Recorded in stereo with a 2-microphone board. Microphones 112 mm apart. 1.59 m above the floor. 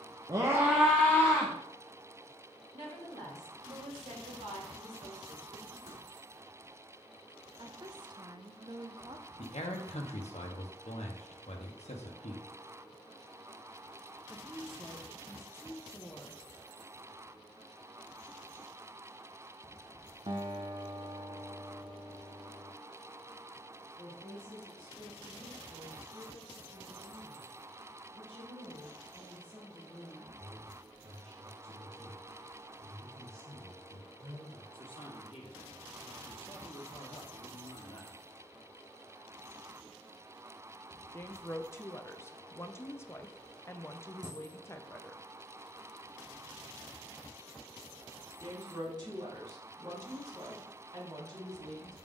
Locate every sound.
0.3 s a scream: 40° right (ahead or behind), 1.0 m; by 1.5 s 30° left (ahead or behind), 1.6 m
2.7 s a woman speaking: 85° right, 2.5 m
5.9 s typing on a keyboard: 65° right (ahead or behind), 3.5 m
7.6 s a woman speaking: 40° right (ahead or behind), 0.6 m
9.4 s a man speaking: 85° left, 1.0 m
14.3 s a woman speaking: 25° left (ahead or behind), 1.0 m
20.3 s a guitar: 50° right (ahead or behind), 0.7 m
24.0 s a woman speaking: 40° right (ahead or behind), 3 m
30.4 s a man speaking: 80° right, 1.5 m
34.7 s a man speaking: 55° left (ahead or behind), 1.3 m
41.1 s a woman speaking: 25° left (ahead or behind), 0.5 m
44.2 s a dropped coin: 40° right (ahead or behind), 2.5 m
48.4 s a woman speaking: 40° right (ahead or behind), 3.5 m